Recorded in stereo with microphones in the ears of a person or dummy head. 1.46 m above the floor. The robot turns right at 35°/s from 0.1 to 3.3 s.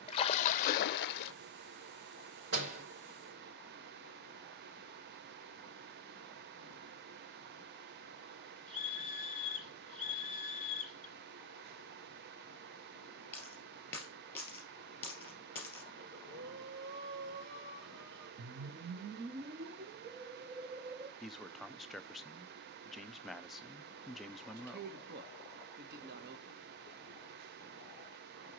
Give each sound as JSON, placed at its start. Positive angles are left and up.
{"t": 0.1, "sound": "a splash", "azimuth_deg": 35, "distance_m": 0.7}
{"t": 2.5, "sound": "a door slam", "side_deg": -60, "distance_m": 4.5}
{"t": 8.7, "sound": "a scream", "side_deg": -25, "distance_m": 5.0}
{"t": 13.3, "sound": "a dropped coin", "side_deg": 5, "distance_m": 2.5}
{"t": 16.0, "sound": "breathing", "side_deg": -60, "distance_m": 3.0}
{"t": 18.4, "sound": "a whoosh", "side_deg": -40, "distance_m": 1.0}
{"t": 21.2, "sound": "a man speaking", "side_deg": -5, "distance_m": 0.6}
{"t": 24.6, "sound": "a man speaking", "side_deg": -55, "distance_m": 1.5}